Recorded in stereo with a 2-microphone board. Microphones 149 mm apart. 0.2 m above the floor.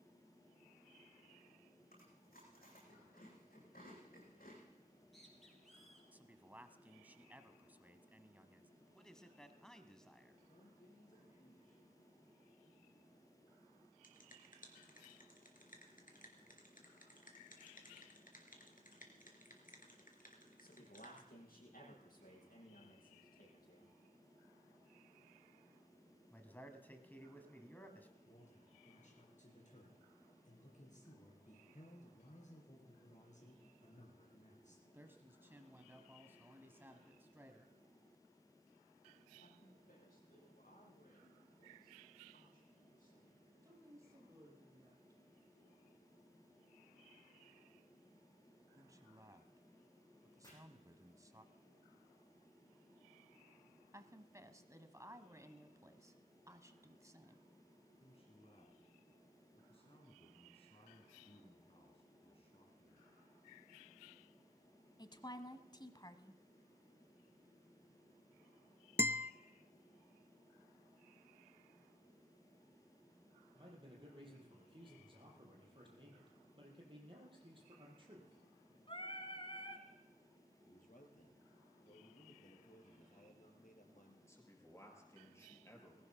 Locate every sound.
1.9 s chewing: 80° left, 9.5 m
4.8 s a bird: centre (ahead or behind), 4 m
6.1 s a man speaking: 10° right (ahead or behind), 1.0 m
8.8 s a man speaking: 5° left (ahead or behind), 1.3 m
10.5 s a man speaking: 75° left (ahead or behind), 5.5 m
14.0 s a finger snap: 65° left (ahead or behind), 3 m
20.6 s a man speaking: 80° left, 6.5 m
26.3 s a man speaking: 10° left (ahead or behind), 1.8 m
28.2 s a man speaking: 55° left (ahead or behind), 4 m
34.9 s a man speaking: 15° right (ahead or behind), 1.3 m
39.4 s a woman speaking: 75° left (ahead or behind), 6 m
43.6 s a woman speaking: 25° right (ahead or behind), 7 m
48.8 s a man speaking: 25° right (ahead or behind), 1.1 m
50.4 s chopping: 30° left (ahead or behind), 6 m
53.9 s a woman speaking: 20° right (ahead or behind), 1.1 m
58.0 s a man speaking: 40° left (ahead or behind), 2.0 m
65.0 s a woman speaking: 30° left (ahead or behind), 1.1 m
69.0 s a guitar: 80° left, 0.5 m
73.5 s a man speaking: 35° right (ahead or behind), 5 m
78.9 s singing: 40° left (ahead or behind), 1.8 m
80.6 s a man speaking: 65° left (ahead or behind), 3.5 m
84.3 s a man speaking: 20° left (ahead or behind), 4.5 m